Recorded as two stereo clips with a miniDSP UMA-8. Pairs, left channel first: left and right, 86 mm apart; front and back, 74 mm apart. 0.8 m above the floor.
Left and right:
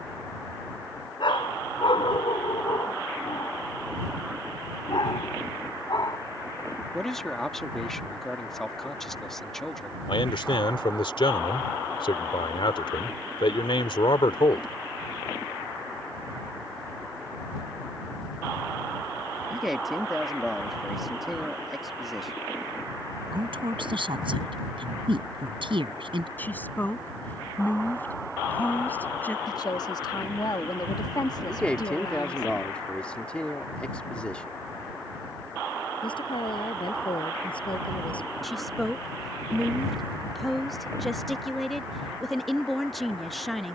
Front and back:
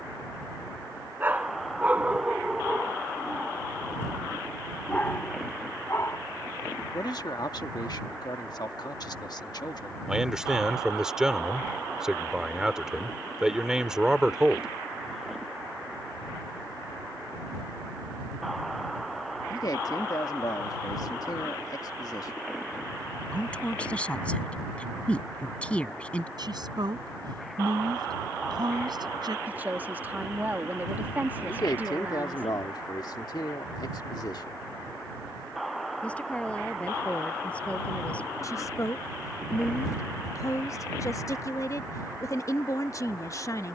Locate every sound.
1.2 s a dog barking: 115° left; by 6.2 s 50° left
6.9 s a man speaking: 5° left
10.1 s a man speaking: 100° left
19.5 s a man speaking: straight ahead
23.3 s a woman speaking: 75° right
26.4 s a woman speaking: 160° left
29.5 s a woman speaking: 120° left
31.5 s a man speaking: 15° left
36.0 s a woman speaking: 75° left
38.4 s a woman speaking: straight ahead